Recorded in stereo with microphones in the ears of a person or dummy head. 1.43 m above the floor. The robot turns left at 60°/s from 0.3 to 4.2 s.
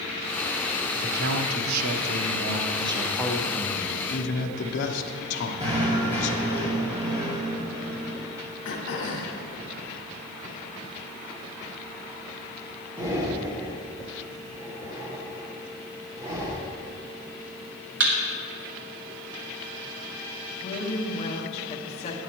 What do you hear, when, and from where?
0.9 s a man speaking: 45° right, 0.9 m; by 6.6 s 120° left, 0.9 m
5.6 s knocking: 30° right (ahead or behind), 1.9 m
8.7 s throat clearing: 75° left (ahead or behind), 1.9 m
13.0 s breathing: 15° right (ahead or behind), 1.2 m
18.0 s a thud: 55° right (ahead or behind), 2 m
20.6 s a woman speaking: 35° left (ahead or behind), 1.5 m